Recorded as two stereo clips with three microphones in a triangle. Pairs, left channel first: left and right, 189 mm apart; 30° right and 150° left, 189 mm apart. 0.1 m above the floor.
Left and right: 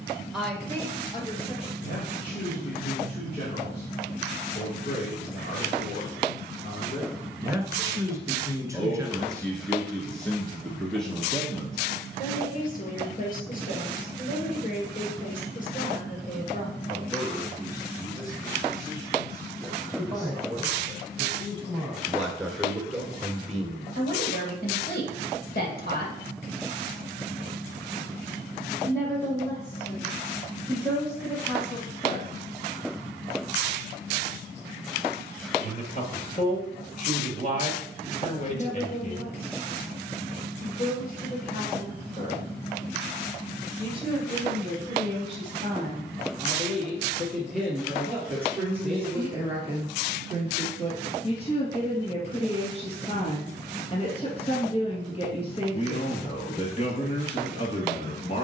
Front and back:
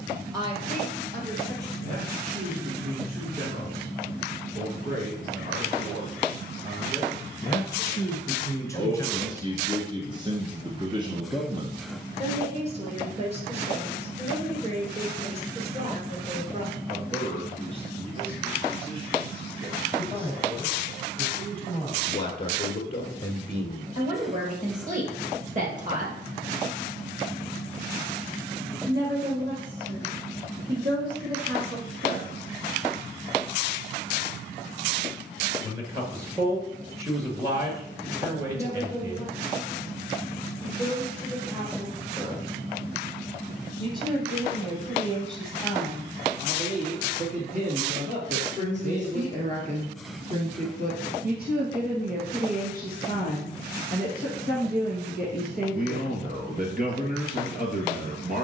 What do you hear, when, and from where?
0.3 s a woman speaking: 170° right, 1.3 m; by 1.7 s 145° left, 2.5 m
1.8 s a man speaking: 125° left, 3.5 m
7.4 s a man speaking: 60° right, 1.1 m
8.7 s a man speaking: 175° left, 1.2 m
12.2 s a woman speaking: 110° left, 2.5 m
16.9 s a man speaking: 140° left, 1.9 m
19.9 s a man speaking: 150° right, 3 m
22.1 s a man speaking: straight ahead, 1.2 m
23.9 s a woman speaking: 110° left, 3 m
28.9 s a woman speaking: 165° left, 3.5 m
35.6 s a man speaking: 85° left, 1.9 m
38.5 s a woman speaking: 105° left, 2.5 m
43.8 s a woman speaking: 145° right, 2.5 m
46.4 s a man speaking: straight behind, 1.9 m
48.3 s a woman speaking: 165° right, 1.9 m
51.2 s a woman speaking: 140° left, 2 m
55.7 s a man speaking: 135° left, 2 m